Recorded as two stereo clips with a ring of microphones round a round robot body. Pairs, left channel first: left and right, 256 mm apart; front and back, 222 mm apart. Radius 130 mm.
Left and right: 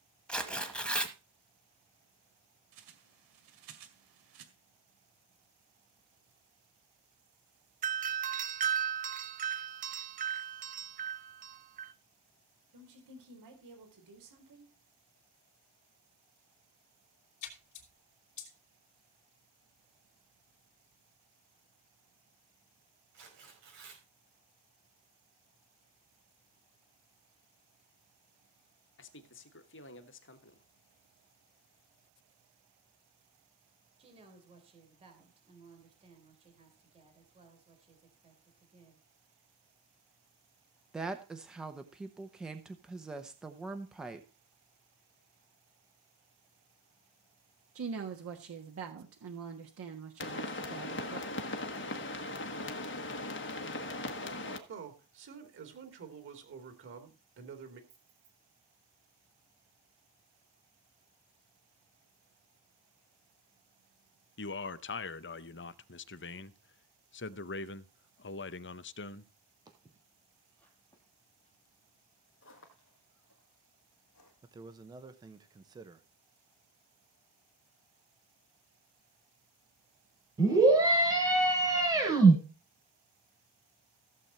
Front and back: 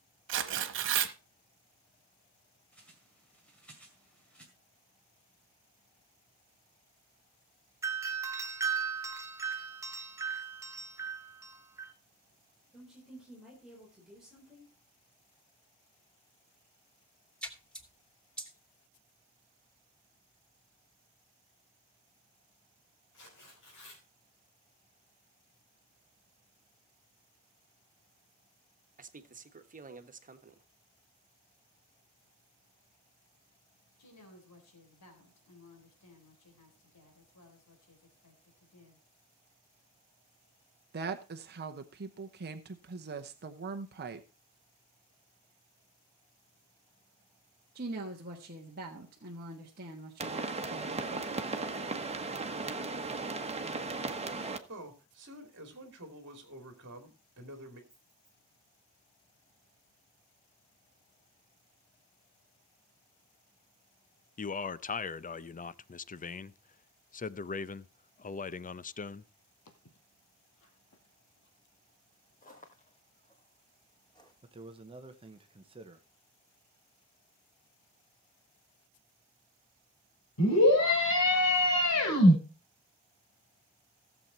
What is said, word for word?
Don't you think he might be able to do something? I speak the secret feeling of this company. She knows what she's about and will understand what she has to get as well as what she's expected to give. That is how the people came to possess the worm pipe. She knows what she is about and will understand what she has to do. Oh, soon as one trouble was overcome, another ma- You are tired, are you not, Mister Vane? Said the raven, alighting on a stone. But there was another thing to consider.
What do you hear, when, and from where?
0.3 s tearing paper: 175° left, 1.1 m
2.7 s a bird: 85° right, 2 m
7.8 s a doorbell: 115° right, 0.9 m
12.7 s a woman speaking: 90° right, 4 m
17.4 s a splash: 85° left, 3 m
23.1 s tearing paper: 45° right, 5 m
29.0 s a man speaking: 130° left, 1.4 m
34.0 s a woman speaking: 20° right, 3.5 m
40.9 s a woman speaking: 175° right, 0.9 m
47.8 s a woman speaking: 125° right, 1.4 m
50.2 s a pop: 125° left, 1.3 m
54.7 s a man speaking: 135° right, 2.5 m
57.9 s keys jangling: 80° right, 8.5 m
64.4 s a man speaking: 50° left, 0.6 m
69.7 s footsteps: 15° right, 1.9 m; by 74.3 s 70° left, 3 m
74.4 s a man speaking: 145° right, 1.0 m
80.4 s a scream: 15° right, 4 m